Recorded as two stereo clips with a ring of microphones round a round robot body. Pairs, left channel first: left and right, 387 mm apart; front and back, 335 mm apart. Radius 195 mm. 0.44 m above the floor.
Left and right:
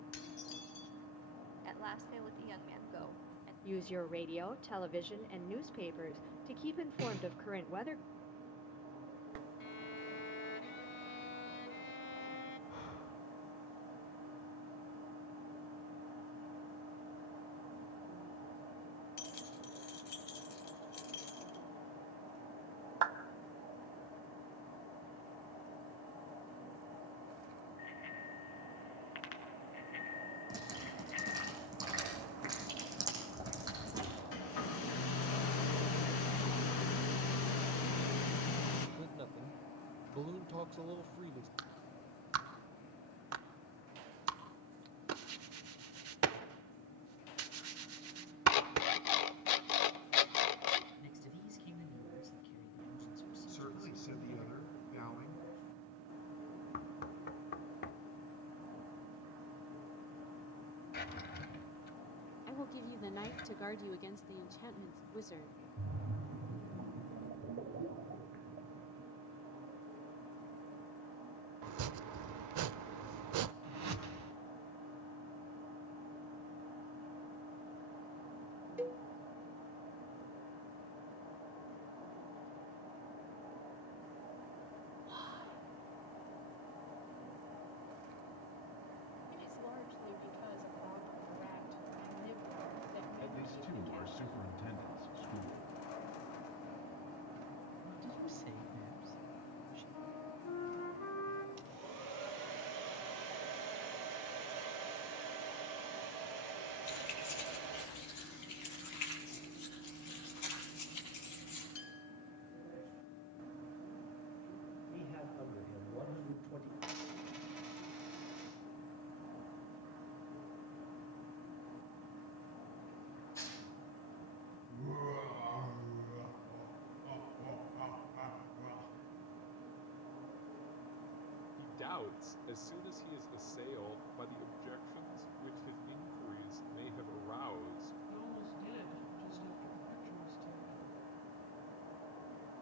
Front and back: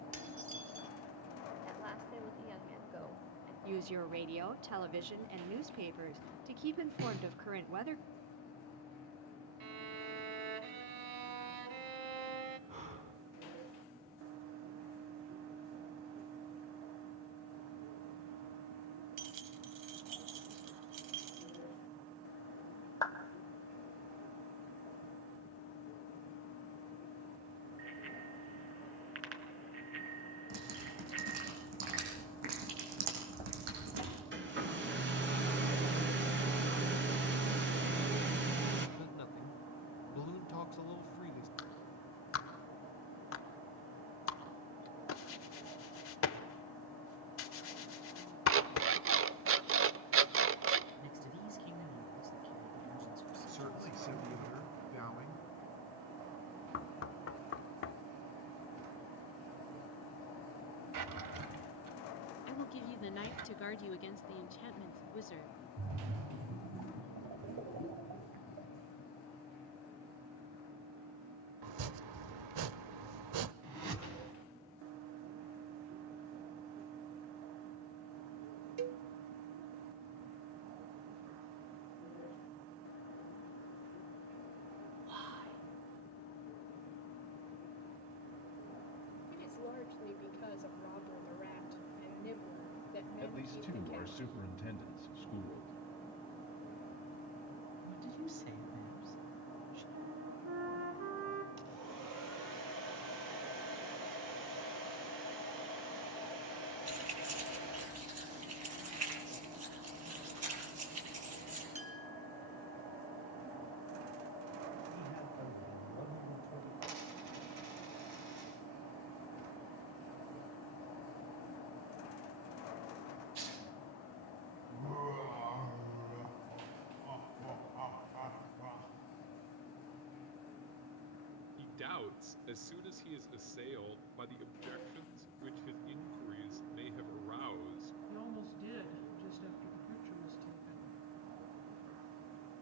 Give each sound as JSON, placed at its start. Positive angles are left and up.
{"t": 0.1, "sound": "dishes clattering", "azimuth_deg": 110, "distance_m": 4.5}
{"t": 1.6, "sound": "a woman speaking", "azimuth_deg": -95, "distance_m": 1.4}
{"t": 3.6, "sound": "a woman speaking", "azimuth_deg": 175, "distance_m": 1.0}
{"t": 7.0, "sound": "a snare drum", "azimuth_deg": -135, "distance_m": 5.0}
{"t": 9.6, "sound": "a violin", "azimuth_deg": 155, "distance_m": 1.1}
{"t": 12.7, "sound": "breathing", "azimuth_deg": 110, "distance_m": 5.0}
{"t": 19.2, "sound": "keys jangling", "azimuth_deg": 155, "distance_m": 1.9}
{"t": 23.0, "sound": "a clap", "azimuth_deg": -80, "distance_m": 1.6}
{"t": 27.8, "sound": "a bicycle bell", "azimuth_deg": 130, "distance_m": 4.5}
{"t": 30.5, "sound": "dripping", "azimuth_deg": -170, "distance_m": 7.5}
{"t": 34.3, "sound": "a hair dryer", "azimuth_deg": 125, "distance_m": 4.0}
{"t": 39.0, "sound": "a man speaking", "azimuth_deg": -20, "distance_m": 1.3}
{"t": 41.6, "sound": "a clap", "azimuth_deg": -45, "distance_m": 1.5}
{"t": 48.5, "sound": "an alarm clock", "azimuth_deg": 125, "distance_m": 0.8}
{"t": 51.0, "sound": "a man speaking", "azimuth_deg": 130, "distance_m": 3.5}
{"t": 53.5, "sound": "a man speaking", "azimuth_deg": 135, "distance_m": 4.5}
{"t": 56.7, "sound": "knocking", "azimuth_deg": 35, "distance_m": 0.6}
{"t": 60.9, "sound": "a drawer", "azimuth_deg": 155, "distance_m": 1.7}
{"t": 62.5, "sound": "a woman speaking", "azimuth_deg": 15, "distance_m": 0.9}
{"t": 65.8, "sound": "a splash", "azimuth_deg": -150, "distance_m": 3.0}
{"t": 71.6, "sound": "chopping", "azimuth_deg": -140, "distance_m": 0.5}
{"t": 73.6, "sound": "a whoosh", "azimuth_deg": -140, "distance_m": 4.0}
{"t": 78.8, "sound": "a cowbell", "azimuth_deg": -175, "distance_m": 0.6}
{"t": 85.1, "sound": "whispering", "azimuth_deg": -170, "distance_m": 2.5}
{"t": 89.3, "sound": "a woman speaking", "azimuth_deg": 60, "distance_m": 3.0}
{"t": 93.2, "sound": "a man speaking", "azimuth_deg": 65, "distance_m": 2.5}
{"t": 97.8, "sound": "a woman speaking", "azimuth_deg": -145, "distance_m": 3.0}
{"t": 99.9, "sound": "a flute", "azimuth_deg": 135, "distance_m": 5.5}
{"t": 101.6, "sound": "a hair dryer", "azimuth_deg": -135, "distance_m": 5.5}
{"t": 106.9, "sound": "keys jangling", "azimuth_deg": 135, "distance_m": 9.5}
{"t": 111.8, "sound": "a clink", "azimuth_deg": 110, "distance_m": 4.5}
{"t": 114.9, "sound": "a man speaking", "azimuth_deg": 180, "distance_m": 9.5}
{"t": 116.8, "sound": "a dropped coin", "azimuth_deg": 180, "distance_m": 9.0}
{"t": 123.3, "sound": "tearing paper", "azimuth_deg": 175, "distance_m": 6.5}
{"t": 124.7, "sound": "laughter", "azimuth_deg": -150, "distance_m": 3.5}
{"t": 131.6, "sound": "a man speaking", "azimuth_deg": 165, "distance_m": 1.1}
{"t": 138.1, "sound": "a woman speaking", "azimuth_deg": 130, "distance_m": 6.0}